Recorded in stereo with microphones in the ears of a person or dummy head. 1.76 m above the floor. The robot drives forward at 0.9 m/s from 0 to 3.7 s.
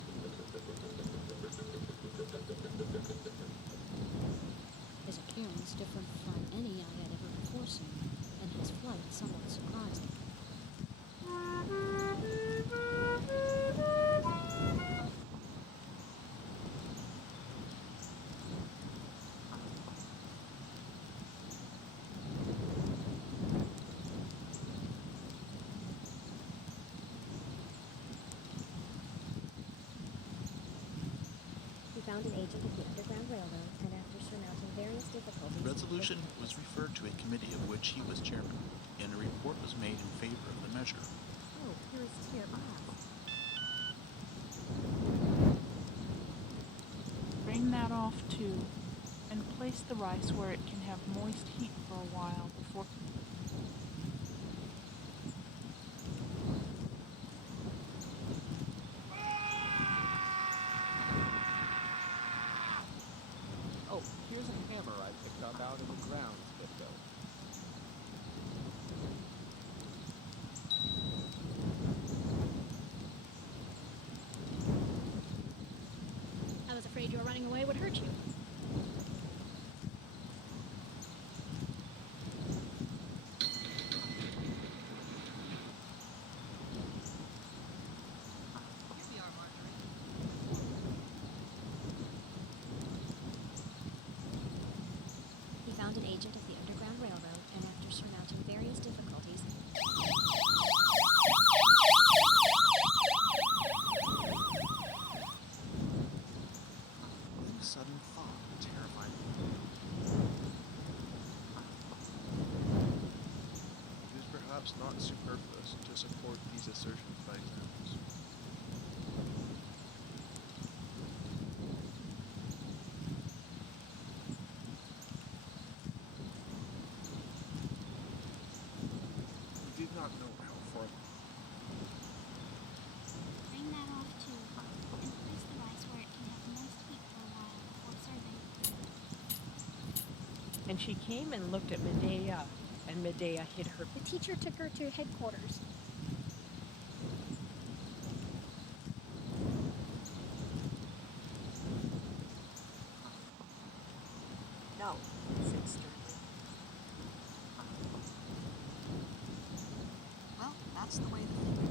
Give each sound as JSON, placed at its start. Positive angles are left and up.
{"t": 5.1, "sound": "a woman speaking", "side_deg": 25}
{"t": 11.2, "sound": "a flute", "side_deg": 20}
{"t": 31.9, "sound": "a woman speaking", "side_deg": 40}
{"t": 35.6, "sound": "a man speaking", "side_deg": 65}
{"t": 41.5, "sound": "a woman speaking", "side_deg": 55}
{"t": 43.3, "sound": "an alarm", "side_deg": -60}
{"t": 47.5, "sound": "a woman speaking", "side_deg": -5}
{"t": 59.1, "sound": "a scream", "side_deg": -35}
{"t": 63.9, "sound": "a man speaking", "side_deg": -30}
{"t": 70.7, "sound": "a chime", "side_deg": 70}
{"t": 76.7, "sound": "a woman speaking", "side_deg": -50}
{"t": 83.4, "sound": "a bell", "side_deg": -55}
{"t": 89.0, "sound": "a man speaking", "side_deg": -65}
{"t": 95.7, "sound": "a woman speaking", "side_deg": -70}
{"t": 99.8, "sound": "a siren", "side_deg": 50}
{"t": 107.4, "sound": "a man speaking", "side_deg": 80}
{"t": 114.1, "sound": "a man speaking", "side_deg": 60}
{"t": 129.7, "sound": "a man speaking", "side_deg": 35}
{"t": 133.5, "sound": "a woman speaking", "side_deg": 45}
{"t": 138.6, "sound": "a dropped coin", "side_deg": 15}
{"t": 140.7, "sound": "a woman speaking", "side_deg": 5}
{"t": 143.9, "sound": "a woman speaking", "side_deg": 20}
{"t": 154.7, "sound": "a woman speaking", "side_deg": -15}
{"t": 160.4, "sound": "a woman speaking", "side_deg": 85}